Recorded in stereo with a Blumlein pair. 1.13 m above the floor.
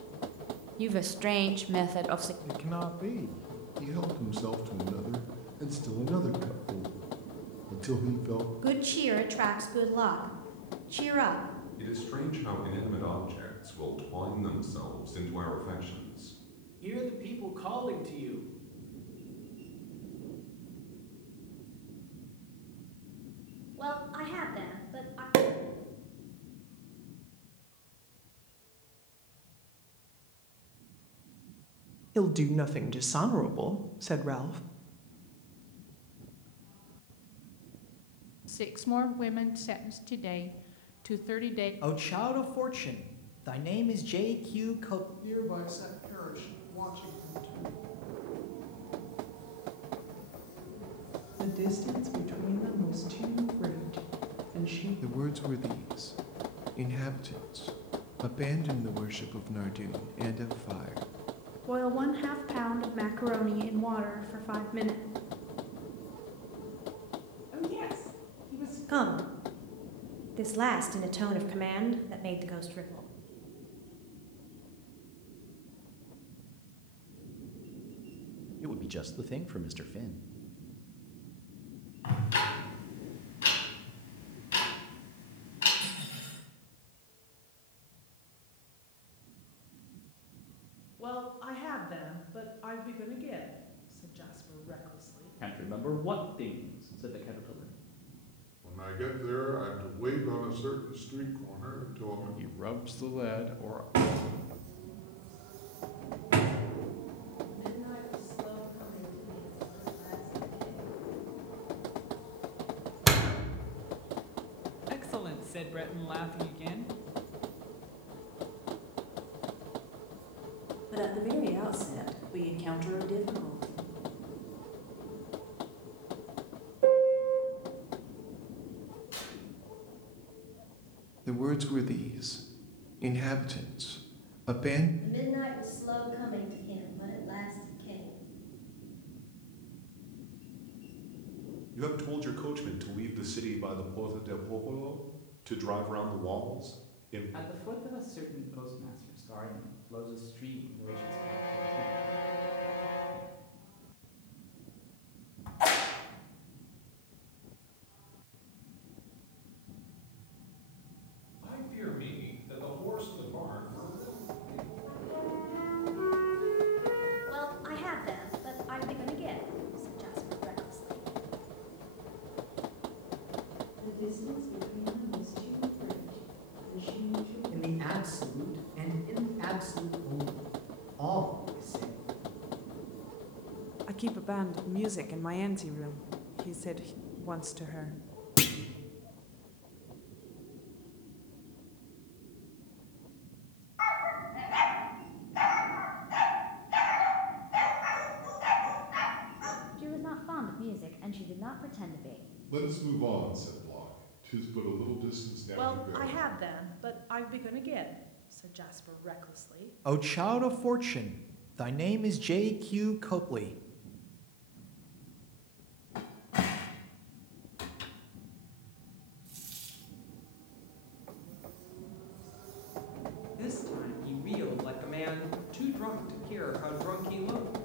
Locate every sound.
0.8 s a woman speaking: 40° right, 0.7 m
2.4 s a man speaking: 5° left, 0.9 m
3.8 s a man speaking: 10° right, 1.5 m
8.6 s a woman speaking: 60° right, 0.9 m
11.8 s a man speaking: 40° left, 3 m
16.8 s a man speaking: 25° right, 2.5 m
23.8 s a woman speaking: 30° right, 2.5 m
25.3 s a pop: 45° right, 1.0 m
32.1 s a woman speaking: 5° right, 0.9 m
38.5 s a woman speaking: 50° left, 0.5 m
41.8 s a man speaking: 50° left, 0.8 m
45.2 s a woman speaking: 60° left, 1.4 m
51.4 s a woman speaking: 35° right, 2 m
55.0 s a man speaking: 10° left, 0.6 m
61.7 s a woman speaking: 5° right, 1.5 m
67.5 s a woman speaking: 40° left, 1.5 m
68.9 s a woman speaking: 35° right, 1.2 m
78.6 s a man speaking: 5° right, 0.7 m
82.0 s ticking: 60° left, 2.5 m
85.8 s cutlery clinking: 60° left, 4 m
91.0 s a woman speaking: 25° left, 1.5 m
95.4 s a man speaking: 35° left, 1.2 m
98.6 s a man speaking: 5° right, 3 m
102.4 s a man speaking: 30° left, 1.0 m
103.9 s a door slam: 60° right, 2 m
107.5 s a woman speaking: 55° left, 4 m
113.1 s a door slam: 5° right, 2 m
114.9 s a man speaking: 10° left, 1.2 m
120.9 s a woman speaking: 5° left, 2.5 m
126.8 s a piano: 50° right, 1.6 m
129.1 s tearing paper: 65° left, 3.5 m
131.3 s a man speaking: straight ahead, 1.3 m
135.0 s a woman speaking: 65° left, 2.5 m
141.8 s a man speaking: 30° right, 2 m
147.3 s a man speaking: 30° left, 2.0 m
150.9 s a violin: 60° left, 1.2 m
155.5 s a crack: 45° left, 1.6 m
161.4 s a man speaking: 50° left, 3.5 m
164.8 s a flute: 65° left, 4.5 m
167.3 s a woman speaking: 5° right, 2 m
173.8 s a woman speaking: 60° left, 3 m
177.5 s a man speaking: 40° right, 3 m
183.9 s a woman speaking: 5° left, 0.7 m
188.4 s a clunk: 30° left, 0.6 m
193.8 s a dog barking: 50° left, 2.5 m
199.8 s a woman speaking: 10° left, 0.8 m
202.5 s a man speaking: 55° right, 1.2 m
205.5 s a woman speaking: 60° right, 0.7 m
209.8 s a man speaking: 20° right, 0.6 m
215.9 s a cupboard door: 55° left, 0.6 m
219.2 s a dropped coin: 30° right, 2 m
223.4 s a woman speaking: 45° left, 1.9 m